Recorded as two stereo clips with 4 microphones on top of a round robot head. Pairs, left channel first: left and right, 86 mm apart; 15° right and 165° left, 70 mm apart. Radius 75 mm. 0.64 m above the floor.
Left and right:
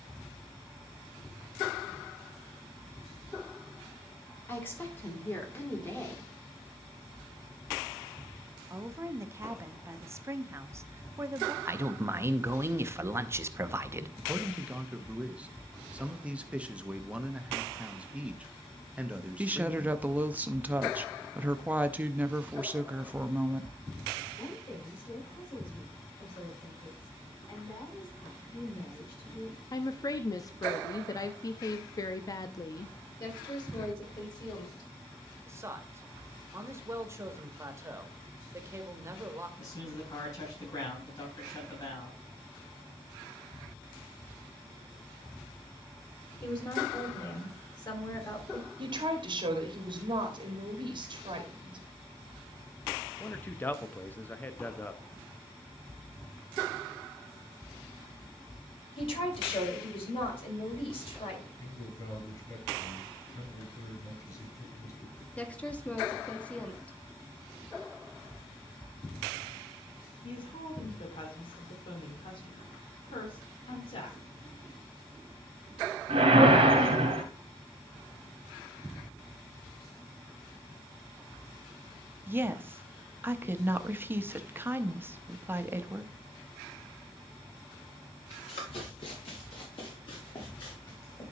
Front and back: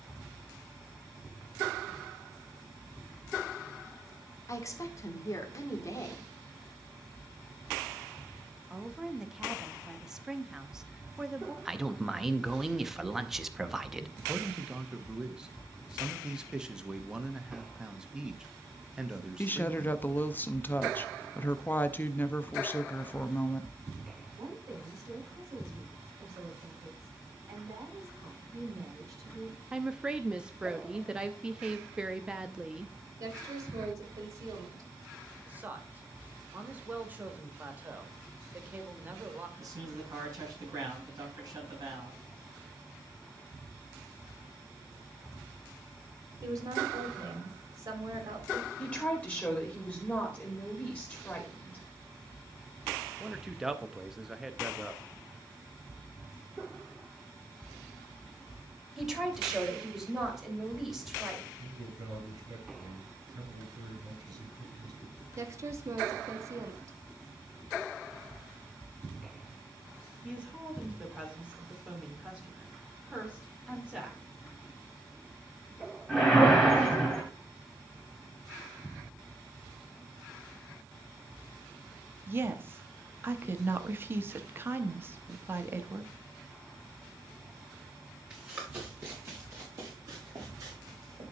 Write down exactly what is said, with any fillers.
I expect him here any day. Over in the cabin by the spring house, where the boy... I don't mind going if a lunch is provided. According to Doctor Ruiz, some of these fishes weighed one and a half pounds each, and others... She shuddered at the loathsome touch, but her quietude never forsook her for a moment. One thing still puzzles me, observed Hendricks, and that is how you managed to do... I'm afraid, Miss Brody, that I've behaved very badly. Dexterous words of concealment. Besides, on this well-chosen plateau, the cable never locked. As soon as the car touched the ground, the doctor shut the valve. He was not frightening. Somewhere about the... He tried to show that he was not in the least frightened. One or two doubtful places I had dug up. He tried to show that he was not in the least frightened. Central valve respectively. Trent worked very much as he took Mister Dexter's noise of concealment. He is hauled into the presence of the foaming customer, cursed and sacked. Yes, I could not refuse such kindness, replied Edward.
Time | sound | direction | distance
4.5 | a woman speaking | 25° left | 2 m
8.7 | a woman speaking | 115° right | 0.8 m
11.7 | a man speaking | 110° right | 0.7 m
14.2 | a man speaking | 135° right | 1.0 m
19.4 | a woman speaking | 40° right | 0.5 m
24.3 | a woman speaking | 125° left | 5 m
29.7 | a woman speaking | 95° left | 0.7 m
33.2 | a woman speaking | 130° left | 3.5 m
35.5 | a man speaking | 135° right | 1.4 m
39.6 | a man speaking | 130° left | 6 m
46.4 | a woman speaking | 130° left | 3.5 m
48.8 | a woman speaking | 80° right | 2.5 m
53.2 | a man speaking | 95° left | 0.7 m
59.0 | a woman speaking | 85° left | 3 m
61.6 | a man speaking | 140° left | 4.5 m
65.4 | a woman speaking | 160° left | 1.5 m
70.2 | a woman speaking | 95° left | 2.5 m
76.1 | a whoosh | 95° right | 1.8 m
82.3 | a woman speaking | 145° right | 0.9 m
88.3 | running footsteps | 95° left | 3.5 m